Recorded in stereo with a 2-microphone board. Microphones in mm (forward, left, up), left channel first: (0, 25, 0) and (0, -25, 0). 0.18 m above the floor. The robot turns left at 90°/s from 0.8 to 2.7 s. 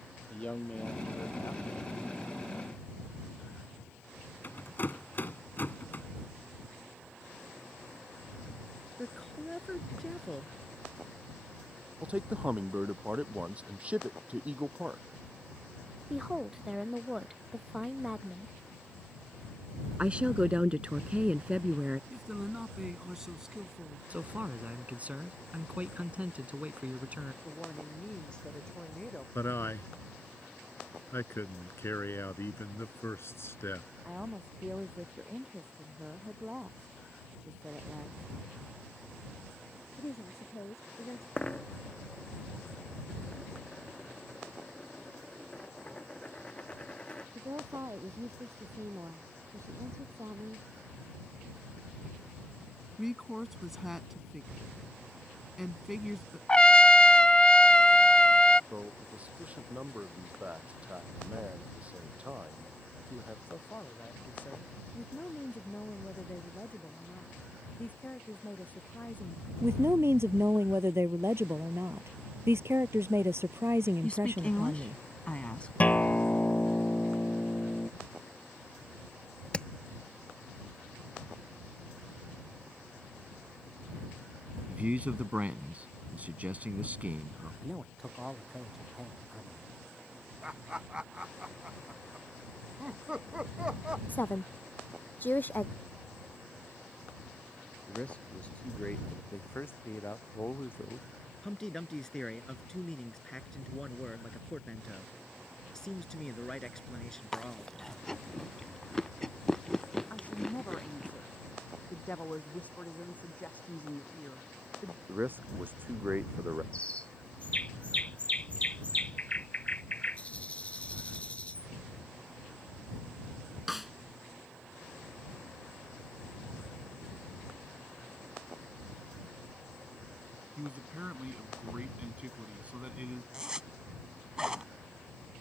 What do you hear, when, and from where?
0.3 s a man speaking: 150° left; by 2.2 s 30° left
4.4 s a rattle: 40° left (ahead or behind)
9.0 s a woman speaking: 5° left (ahead or behind)
12.0 s a man speaking: 25° right (ahead or behind)
16.1 s a woman speaking: 10° right (ahead or behind)
20.0 s a woman speaking: 25° right (ahead or behind)
22.1 s a man speaking: 10° right (ahead or behind)
24.1 s a man speaking: 30° right (ahead or behind)
27.4 s a woman speaking: 20° left (ahead or behind)
29.4 s a man speaking: 55° left (ahead or behind)
34.0 s a woman speaking: 15° right (ahead or behind)
40.0 s a woman speaking: 70° left (ahead or behind)
41.4 s a dropped coin: 20° left (ahead or behind)
47.4 s a woman speaking: 70° right (ahead or behind)
53.0 s a woman speaking: 5° right (ahead or behind)
56.5 s a trumpet: 20° left (ahead or behind)
58.7 s a man speaking: 30° right (ahead or behind)
63.5 s a man speaking: 40° left (ahead or behind)
64.9 s a woman speaking: 35° left (ahead or behind)
69.6 s a woman speaking: 55° right (ahead or behind)
74.0 s a woman speaking: 25° left (ahead or behind)
75.8 s a guitar: 30° left (ahead or behind)
79.5 s tapping: 20° left (ahead or behind)
84.7 s a man speaking: 30° right (ahead or behind)
87.6 s a man speaking: 5° right (ahead or behind)
90.4 s laughter: 20° right (ahead or behind)
94.1 s a woman speaking: 40° left (ahead or behind)
97.9 s a man speaking: 25° left (ahead or behind)
99.3 s a man speaking: 45° left (ahead or behind)
101.4 s a man speaking: 10° left (ahead or behind)
107.3 s chewing: 10° left (ahead or behind)
110.1 s a woman speaking: 30° left (ahead or behind)
115.1 s a man speaking: 40° right (ahead or behind)
116.7 s a bird: 25° left (ahead or behind)
123.7 s a snare drum: 5° right (ahead or behind)
130.6 s a man speaking: 30° right (ahead or behind)
133.3 s a zipper: 15° right (ahead or behind)